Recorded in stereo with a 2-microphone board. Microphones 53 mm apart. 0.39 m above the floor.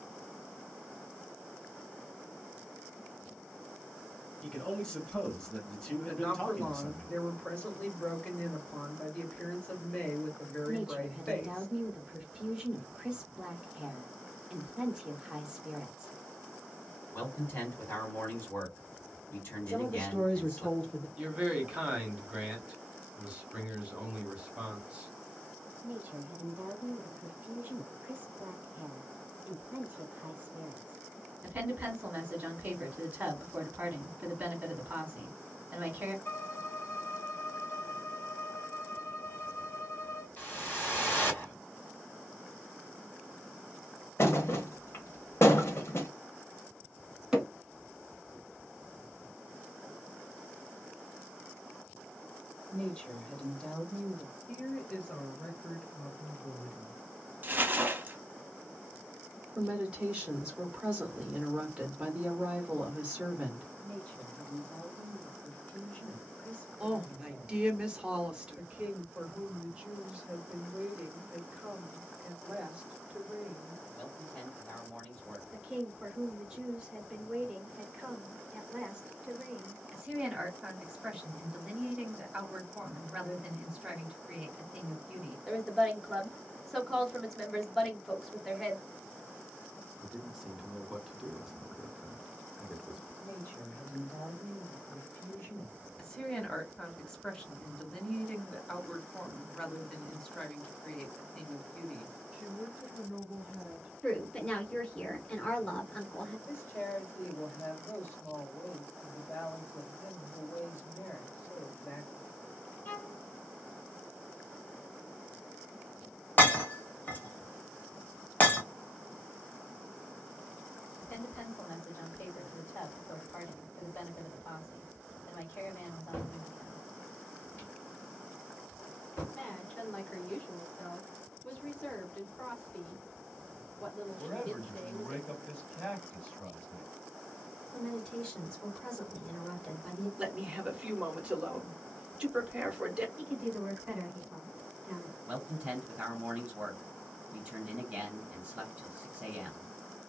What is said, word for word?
He could only suppose that the two had but been not talking for long, to somebody. They were presently broken in upon by the appearance of May with a very Nature bright had face. endowed me with a profusion of crisp black hair and plenty of high spirits. Well content with our morning's work, we turned Some in again. Some of the stories were told for the... You're very kind, Grant, was Springer's only response. Nature had endowed me with a profusion of crisp black hair and plenty of high spirits. I penned a pencil message on paper to the tub before departing for the benefit of the posse, and my care... Nature had endowed me with... Here is our record of nobility. Her meditations were presently interrupted by the arrival of a servant. Nature had endowed me with a profusion of crisp... Oh, my dear Miss Hollister. The king for whom the Jews had been waiting had come at last to reign. Well content with our morning's work. The king for whom the Jews had been waiting had come at last to reign. Assyrian art found expression in delineating the outward form rather than in striving to create a thing of beauty. There was the Budding Club, so called from its members budding folks with their heads. It didn't seem to know what to do, as a matter of fact, and it was... Nature had endowed me with a profusion of... Assyrian art found expression in delineating the outward form rather than in striving to create a thing of beauty. She lifted her noble head. True, but now you're here, and our love, Uncle, has... This charity will have no small weight in the balance of him who weighs merit so exactly. I penned a pencil message on paper to the tub before departing for the benefit of the posse, and my caravan was on the move again. Madge, unlike her usual self, was reserved and frosty. What little Wherever she did say did you was rake up this cactus, Trotsdale? Her meditations were presently interrupted by the... Let me have a few moments alone to prepare for dinner. He could do the work better, he thought. Down at... Well content with our morning's work, we turned in again and slept till six a m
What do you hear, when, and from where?
4.4 s a man speaking: 15° left (ahead or behind), 1.1 m
6.1 s a woman speaking: 25° left (ahead or behind), 1.3 m
10.7 s a woman speaking: 10° right (ahead or behind), 0.8 m
17.1 s a man speaking: 40° left (ahead or behind), 1.8 m
19.7 s a woman speaking: 20° left (ahead or behind), 1.0 m
21.2 s a man speaking: 20° right (ahead or behind), 1.1 m
25.8 s a woman speaking: 35° right (ahead or behind), 1.1 m
31.4 s a woman speaking: 30° right (ahead or behind), 1.0 m
36.2 s a violin: 60° left (ahead or behind), 0.7 m
40.4 s a whoosh: 40° left (ahead or behind), 1.7 m
44.2 s a thud: 60° left (ahead or behind), 0.8 m
47.3 s hammering: 15° right (ahead or behind), 1.4 m
52.7 s a woman speaking: 20° left (ahead or behind), 0.9 m
54.5 s a woman speaking: 15° left (ahead or behind), 1.2 m
57.4 s crumpling: 35° right (ahead or behind), 0.6 m
59.5 s a woman speaking: 15° right (ahead or behind), 1.0 m
63.8 s a woman speaking: 25° left (ahead or behind), 1.0 m
66.8 s a woman speaking: 15° right (ahead or behind), 0.8 m
68.6 s a woman speaking: 15° right (ahead or behind), 1.2 m
74.0 s a man speaking: 15° left (ahead or behind), 1.2 m
75.5 s a woman speaking: 15° right (ahead or behind), 1.0 m
79.9 s a woman speaking: 15° right (ahead or behind), 1.4 m
85.5 s a woman speaking: 5° left (ahead or behind), 0.9 m
90.0 s a man speaking: 5° right (ahead or behind), 0.8 m
93.2 s a woman speaking: 35° left (ahead or behind), 1.6 m
96.0 s a woman speaking: 15° left (ahead or behind), 1.1 m
102.3 s a woman speaking: 15° right (ahead or behind), 0.9 m
104.0 s a woman speaking: 20° left (ahead or behind), 0.8 m
106.5 s a man speaking: 45° left (ahead or behind), 1.7 m
112.8 s a violin: 45° left (ahead or behind), 1.1 m
116.4 s breaking glass: 35° left (ahead or behind), 1.3 m
121.0 s a woman speaking: 40° left (ahead or behind), 1.8 m
126.1 s a cupboard door: 35° left (ahead or behind), 1.8 m
129.3 s a woman speaking: 20° left (ahead or behind), 0.8 m
134.2 s a man speaking: 20° left (ahead or behind), 1.7 m
137.7 s a woman speaking: 15° left (ahead or behind), 1.5 m
140.2 s a man speaking: 20° right (ahead or behind), 1.0 m
143.2 s a woman speaking: 30° right (ahead or behind), 1.5 m
145.3 s a man speaking: 15° right (ahead or behind), 1.4 m